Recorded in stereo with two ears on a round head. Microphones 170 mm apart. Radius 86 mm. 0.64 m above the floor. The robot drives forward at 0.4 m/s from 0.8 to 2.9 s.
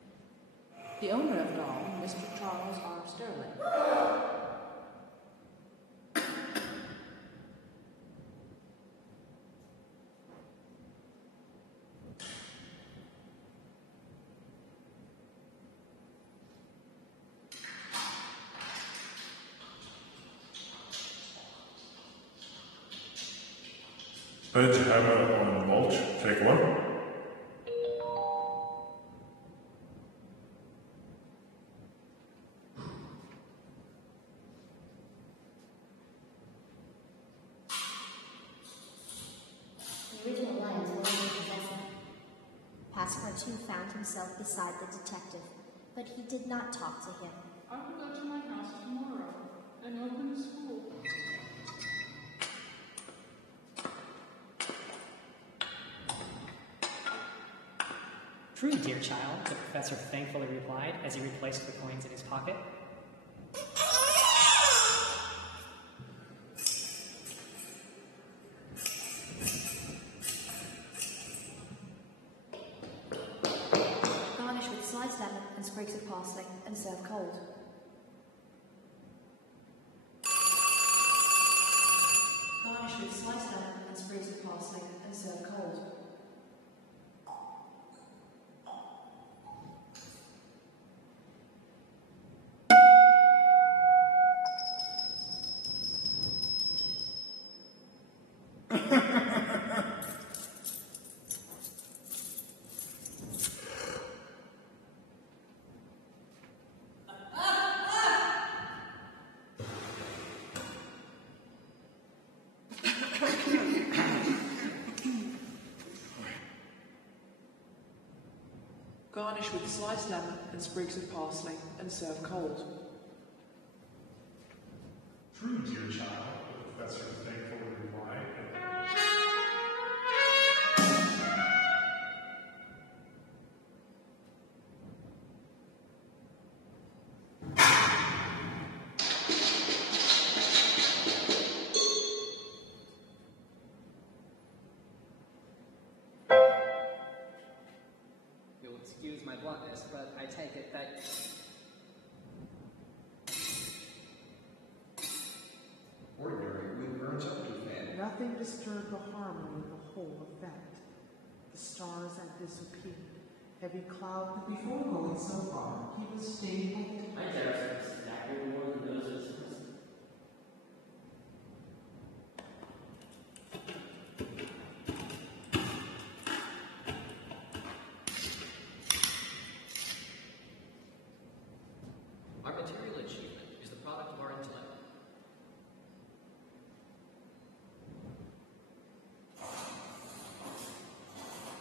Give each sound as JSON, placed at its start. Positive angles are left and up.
{"t": 1.0, "sound": "a woman speaking", "side_deg": -25, "distance_m": 0.8}
{"t": 3.6, "sound": "a scream", "side_deg": -10, "distance_m": 3.0}
{"t": 6.2, "sound": "a cough", "side_deg": 50, "distance_m": 1.3}
{"t": 12.2, "sound": "a camera shutter", "side_deg": 45, "distance_m": 4.0}
{"t": 17.5, "sound": "crushing", "side_deg": -40, "distance_m": 5.0}
{"t": 19.5, "sound": "chewing", "side_deg": -65, "distance_m": 4.0}
{"t": 24.6, "sound": "hammering", "side_deg": -55, "distance_m": 1.1}
{"t": 27.7, "sound": "a ringtone", "side_deg": -55, "distance_m": 1.2}
{"t": 32.8, "sound": "breathing", "side_deg": -75, "distance_m": 0.8}
{"t": 37.7, "sound": "chewing", "side_deg": 35, "distance_m": 4.0}
{"t": 40.1, "sound": "a woman speaking", "side_deg": 40, "distance_m": 2.5}
{"t": 42.9, "sound": "a woman speaking", "side_deg": 25, "distance_m": 0.8}
{"t": 47.7, "sound": "a woman speaking", "side_deg": -25, "distance_m": 2.5}
{"t": 50.9, "sound": "a microwave", "side_deg": -10, "distance_m": 0.8}
{"t": 52.4, "sound": "chopping", "side_deg": 40, "distance_m": 0.8}
{"t": 58.6, "sound": "a man speaking", "side_deg": -35, "distance_m": 0.8}
{"t": 63.5, "sound": "a baby crying", "side_deg": -50, "distance_m": 1.0}
{"t": 66.0, "sound": "scissors", "side_deg": 10, "distance_m": 1.2}
{"t": 72.5, "sound": "running footsteps", "side_deg": 45, "distance_m": 1.9}
{"t": 74.4, "sound": "a woman speaking", "side_deg": -10, "distance_m": 0.9}
{"t": 80.2, "sound": "a phone ringing", "side_deg": -5, "distance_m": 1.0}
{"t": 82.6, "sound": "a woman speaking", "side_deg": 80, "distance_m": 3.5}
{"t": 87.3, "sound": "a running tap", "side_deg": -85, "distance_m": 5.0}
{"t": 92.7, "sound": "a guitar", "side_deg": -30, "distance_m": 0.6}
{"t": 94.5, "sound": "a bell", "side_deg": 40, "distance_m": 2.0}
{"t": 98.7, "sound": "laughter", "side_deg": 15, "distance_m": 0.7}
{"t": 100.0, "sound": "keys jangling", "side_deg": 25, "distance_m": 0.5}
{"t": 103.6, "sound": "breathing", "side_deg": 50, "distance_m": 0.6}
{"t": 107.1, "sound": "a scream", "side_deg": -40, "distance_m": 4.5}
{"t": 109.6, "sound": "a drawer", "side_deg": 60, "distance_m": 2.0}
{"t": 112.7, "sound": "throat clearing", "side_deg": -50, "distance_m": 0.6}
{"t": 119.1, "sound": "a woman speaking", "side_deg": 5, "distance_m": 1.0}
{"t": 125.3, "sound": "a man speaking", "side_deg": 30, "distance_m": 4.0}
{"t": 128.5, "sound": "a trumpet", "side_deg": 50, "distance_m": 1.7}
{"t": 130.8, "sound": "a snare drum", "side_deg": 70, "distance_m": 2.5}
{"t": 137.4, "sound": "a clap", "side_deg": 55, "distance_m": 0.9}
{"t": 139.0, "sound": "writing", "side_deg": -55, "distance_m": 1.3}
{"t": 141.7, "sound": "a cowbell", "side_deg": -60, "distance_m": 4.0}
{"t": 146.3, "sound": "a piano", "side_deg": -10, "distance_m": 0.8}
{"t": 148.6, "sound": "a man speaking", "side_deg": -15, "distance_m": 0.8}
{"t": 151.0, "sound": "dishes clattering", "side_deg": -5, "distance_m": 1.8}
{"t": 156.2, "sound": "a man speaking", "side_deg": 60, "distance_m": 4.0}
{"t": 157.9, "sound": "a woman speaking", "side_deg": 10, "distance_m": 0.8}
{"t": 164.3, "sound": "a woman speaking", "side_deg": -20, "distance_m": 4.5}
{"t": 167.2, "sound": "a man speaking", "side_deg": -65, "distance_m": 2.5}
{"t": 172.4, "sound": "a squeak", "side_deg": 40, "distance_m": 0.8}
{"t": 178.1, "sound": "chewing", "side_deg": -20, "distance_m": 0.5}
{"t": 182.4, "sound": "a man speaking", "side_deg": 75, "distance_m": 1.7}
{"t": 189.4, "sound": "writing", "side_deg": -70, "distance_m": 4.5}